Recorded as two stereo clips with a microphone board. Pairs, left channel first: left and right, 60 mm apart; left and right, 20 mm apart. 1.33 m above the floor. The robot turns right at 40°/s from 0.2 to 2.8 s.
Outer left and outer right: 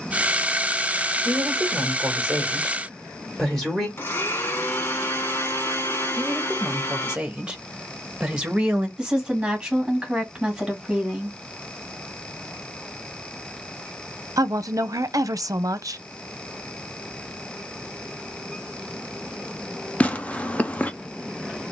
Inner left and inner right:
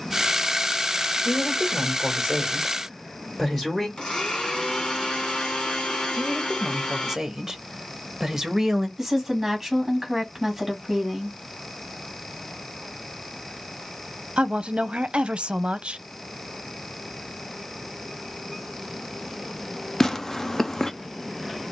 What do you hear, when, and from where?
1.2 s a woman speaking: 60° right, 2.0 m; by 3.9 s 5° left, 2.0 m
4.0 s a blender: 40° left (ahead or behind), 2.5 m
6.2 s a woman speaking: 15° right (ahead or behind), 1.2 m
9.0 s a woman speaking: 10° right (ahead or behind), 2 m
14.4 s a woman speaking: 70° right (ahead or behind), 0.6 m
20.0 s tearing paper: 20° left (ahead or behind), 0.6 m